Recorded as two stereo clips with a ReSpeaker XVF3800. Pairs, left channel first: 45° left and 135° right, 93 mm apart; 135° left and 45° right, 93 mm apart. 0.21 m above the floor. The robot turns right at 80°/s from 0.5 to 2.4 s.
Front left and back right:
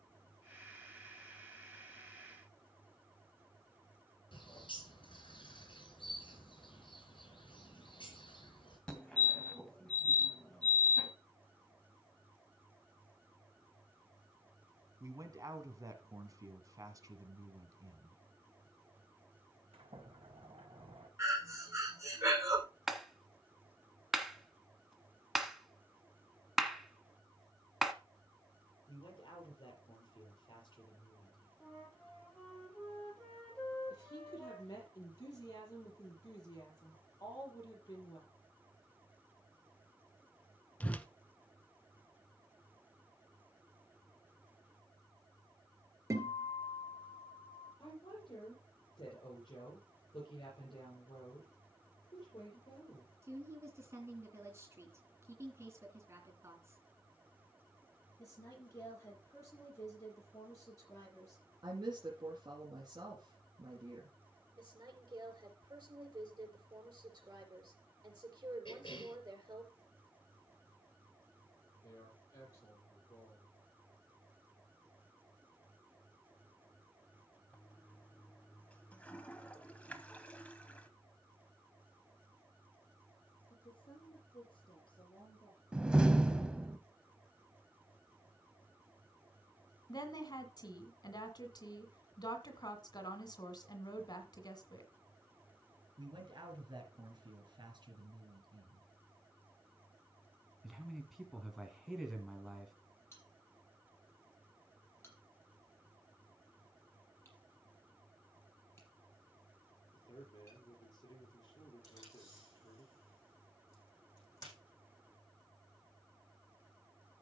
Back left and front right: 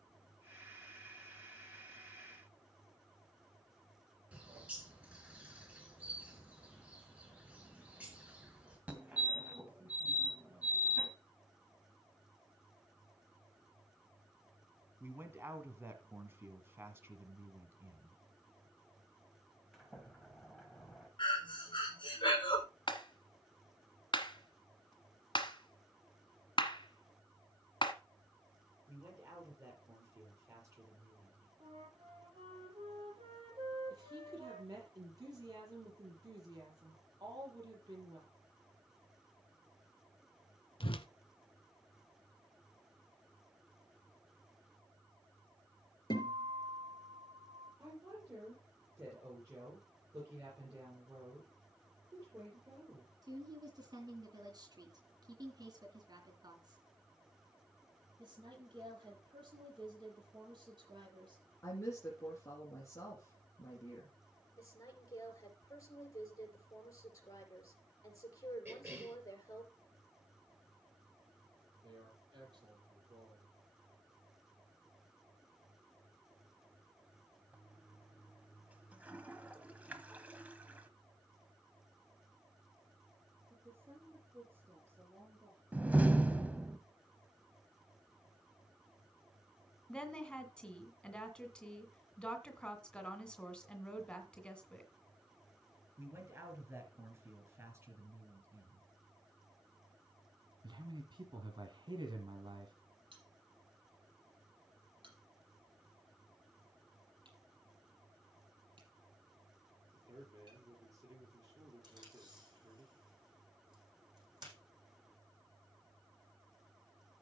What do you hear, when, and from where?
4.3 s a bird: 30° left, 4.5 m
8.9 s a fire alarm: 10° right, 2.5 m
15.0 s a man speaking: 100° right, 1.7 m
19.7 s a sliding door: 140° right, 5.5 m
21.2 s breathing: 170° left, 2.5 m
22.9 s a clap: 140° left, 1.3 m
28.9 s a man speaking: 10° left, 5.5 m
31.6 s a flute: 35° right, 2.5 m
33.9 s a woman speaking: straight ahead, 7 m
40.8 s a whoosh: 120° left, 0.6 m
46.1 s a guitar: 170° left, 4 m
47.8 s a woman speaking: 10° left, 5.5 m
53.2 s a woman speaking: 80° right, 3 m
58.2 s a woman speaking: 10° right, 6 m
61.6 s a woman speaking: 170° right, 2.5 m
64.6 s a woman speaking: 170° right, 5 m
68.7 s a cough: 20° left, 4.5 m
71.8 s a man speaking: 5° right, 7.5 m
77.5 s a toilet flushing: straight ahead, 1.1 m
83.5 s a woman speaking: 20° left, 8.5 m
85.7 s a door slam: 80° right, 0.7 m
89.9 s a woman speaking: 60° left, 2.0 m
96.0 s a man speaking: 110° right, 3.5 m
100.6 s a man speaking: 45° right, 1.7 m
103.1 s a bell: 15° right, 6.5 m
109.9 s a man speaking: 5° left, 5.5 m
111.8 s tape being pulled: straight ahead, 7.5 m